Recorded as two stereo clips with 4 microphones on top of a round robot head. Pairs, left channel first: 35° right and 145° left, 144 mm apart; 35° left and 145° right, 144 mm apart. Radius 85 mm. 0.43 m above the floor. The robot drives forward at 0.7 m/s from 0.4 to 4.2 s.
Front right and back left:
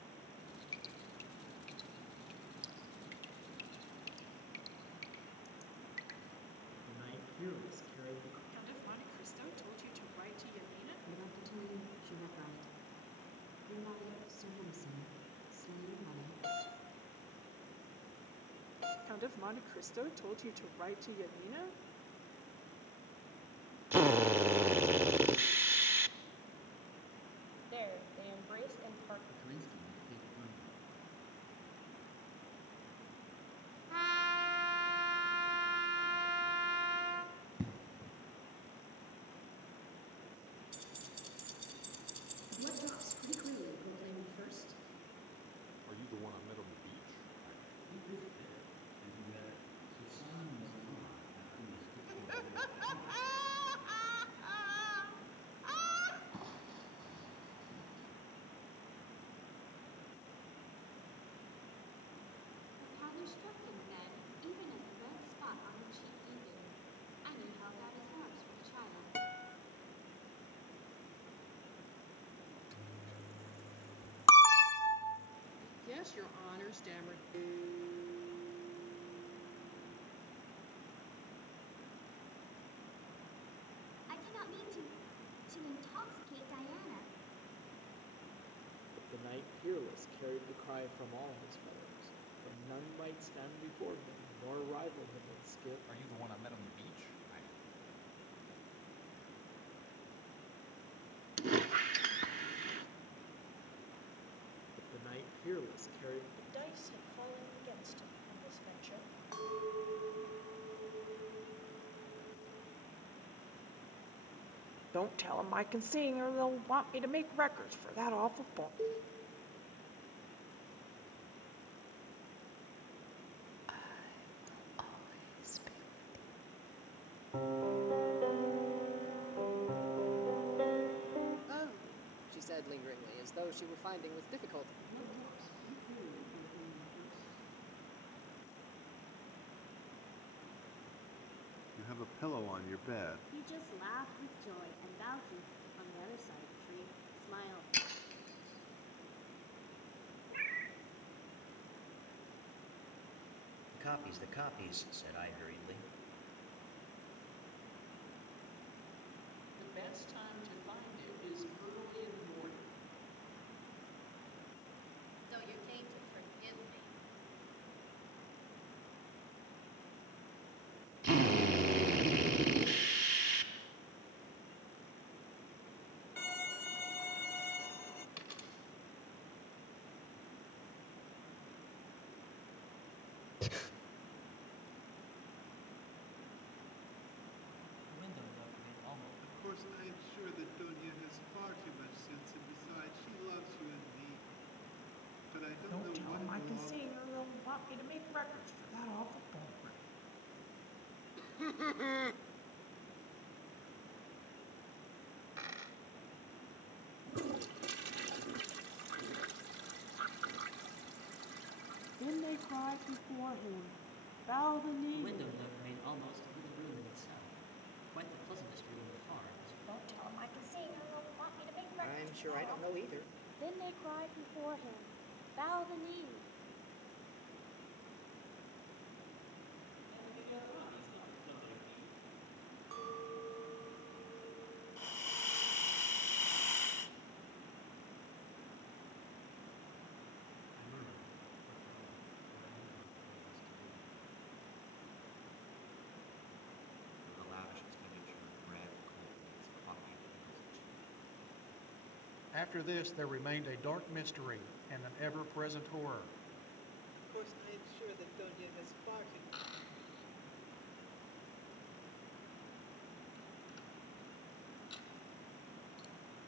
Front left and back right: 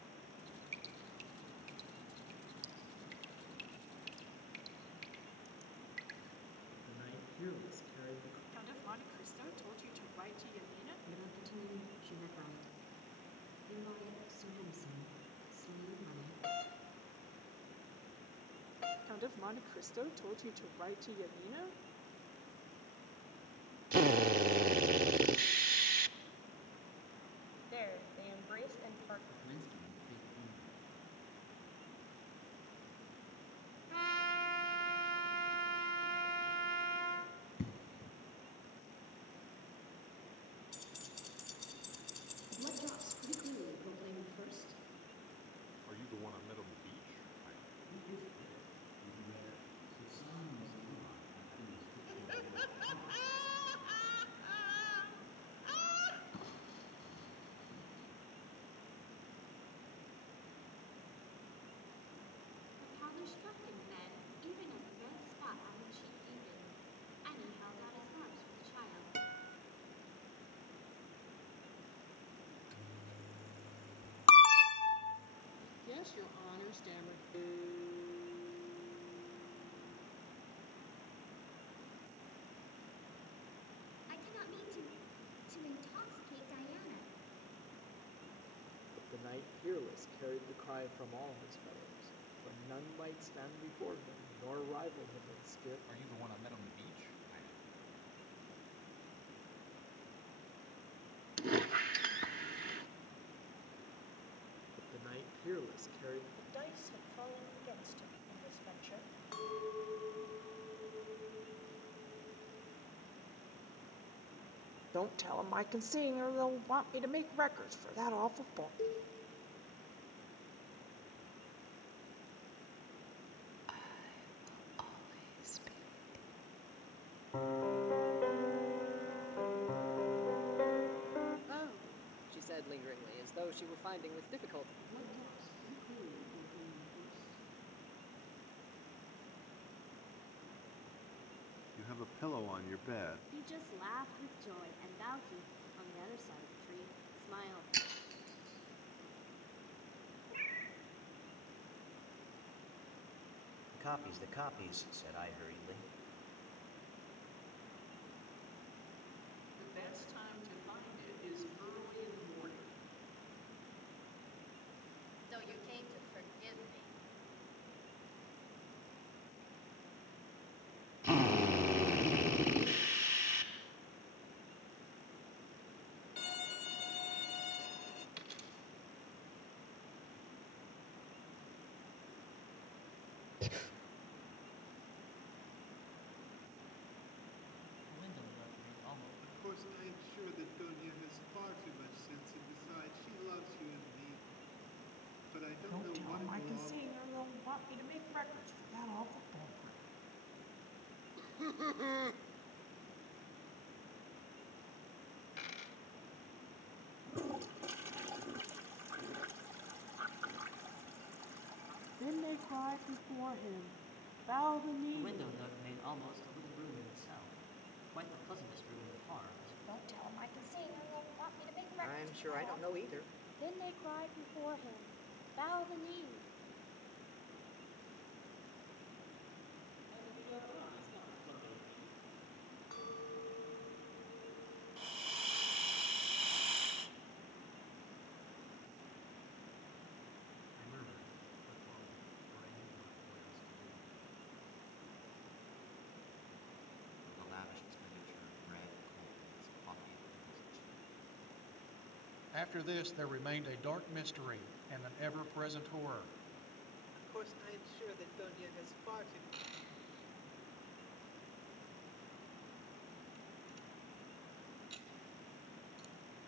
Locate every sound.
0.7 s dripping: 100° right, 1.8 m; by 6.2 s 145° right, 3 m
6.7 s a man speaking: 85° left, 7 m
8.5 s a woman speaking: 135° left, 3.5 m
11.1 s a woman speaking: 145° right, 5.5 m
16.4 s a doorbell: 115° left, 3.5 m
19.1 s a woman speaking: 175° right, 0.8 m
23.9 s a drill: 140° right, 0.7 m
27.7 s a woman speaking: 95° left, 2.5 m
29.3 s a man speaking: 80° left, 8 m
33.9 s a trumpet: 150° right, 2.5 m
37.6 s an explosion: 85° left, 2.5 m
40.7 s keys jangling: 125° left, 7 m
42.5 s a woman speaking: 155° left, 5.5 m
45.9 s a man speaking: 145° left, 1.0 m
47.9 s a man speaking: 90° left, 9.5 m
52.1 s laughter: 80° left, 3 m
56.3 s crushing: 85° left, 3.5 m
62.8 s a woman speaking: 150° right, 6 m
69.2 s a guitar: 115° right, 0.6 m
72.5 s a microwave: 150° right, 1.3 m
74.3 s an alarm: 25° left, 0.7 m
75.6 s a woman speaking: 60° left, 1.6 m
77.3 s a guitar: 115° left, 1.3 m
84.1 s a woman speaking: 80° left, 3 m
89.0 s a man speaking: 160° left, 0.9 m
95.9 s a man speaking: 125° right, 2.5 m
101.4 s a squeak: 175° right, 0.7 m
104.8 s a man speaking: 100° right, 1.7 m
106.4 s a woman speaking: 110° left, 3 m
109.3 s a clink: 85° left, 1.9 m
114.9 s a woman speaking: 160° right, 0.8 m
118.8 s a cowbell: 75° left, 7 m
123.7 s whispering: 140° right, 3.5 m
127.3 s a piano: 115° left, 1.7 m
131.5 s a man speaking: 165° left, 0.7 m
134.8 s a woman speaking: straight behind, 4 m
141.8 s a man speaking: 5° right, 0.7 m
143.3 s a woman speaking: 95° right, 1.3 m
147.7 s breaking glass: 115° right, 3 m
150.3 s a cat meowing: 170° left, 1.6 m
153.7 s a man speaking: 145° left, 2.5 m
159.6 s a woman speaking: 160° right, 4 m
165.3 s a woman speaking: 125° left, 3.5 m
171.0 s a drill: 140° left, 3.5 m
176.2 s a violin: 35° left, 0.6 m
178.2 s a dropped coin: 140° right, 5 m
183.4 s breathing: 125° right, 1.1 m
187.9 s a man speaking: 95° left, 3 m
189.2 s a man speaking: 175° right, 4 m
195.7 s a woman speaking: 110° right, 2 m
201.2 s laughter: 110° right, 0.8 m
205.4 s a dropped coin: 75° left, 0.9 m
207.1 s a toilet flushing: 140° left, 0.6 m
212.0 s a woman speaking: 90° right, 0.9 m
214.9 s a man speaking: 135° left, 4.5 m
219.7 s a woman speaking: 100° left, 4 m
221.8 s a man speaking: 135° left, 1.5 m
223.4 s a woman speaking: 90° left, 1.1 m
229.9 s a man speaking: 145° left, 10 m
232.7 s a clink: 95° left, 2.5 m
234.8 s a hiss: 105° right, 1.4 m
240.6 s a man speaking: 120° left, 4.5 m
247.1 s a man speaking: 100° left, 5 m
252.3 s a man speaking: 110° right, 1.2 m
256.9 s a man speaking: 130° left, 2.5 m
259.3 s a dropped coin: 95° right, 2.5 m